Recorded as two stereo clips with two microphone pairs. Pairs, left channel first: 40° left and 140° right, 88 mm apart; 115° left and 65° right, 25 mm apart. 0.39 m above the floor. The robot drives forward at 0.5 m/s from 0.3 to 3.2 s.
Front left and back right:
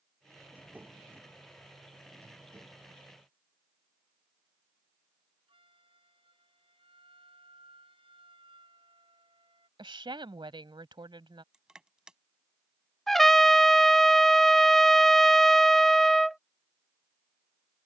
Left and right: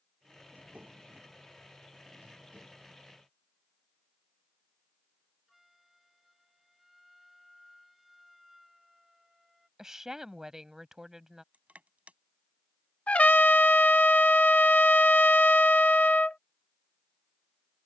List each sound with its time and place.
0.5 s a drawer: 70° right; by 2.8 s 80° right
5.5 s a flute: 145° right
9.8 s a woman speaking: 130° right
11.5 s crushing: 60° right
13.1 s a trumpet: 125° left